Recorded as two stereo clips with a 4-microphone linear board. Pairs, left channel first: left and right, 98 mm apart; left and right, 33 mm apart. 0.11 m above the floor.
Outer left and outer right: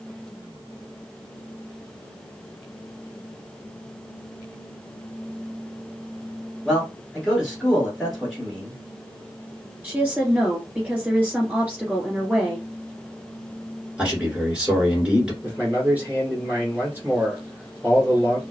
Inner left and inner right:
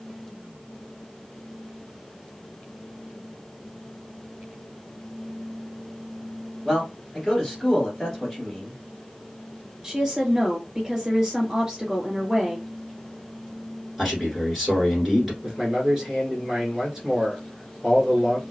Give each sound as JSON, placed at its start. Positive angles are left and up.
{"t": 6.7, "sound": "a man speaking", "side_deg": -5, "distance_m": 1.8}
{"t": 9.8, "sound": "a woman speaking", "side_deg": -15, "distance_m": 1.6}
{"t": 14.0, "sound": "a man speaking", "side_deg": -10, "distance_m": 1.6}
{"t": 15.4, "sound": "a man speaking", "side_deg": -20, "distance_m": 1.6}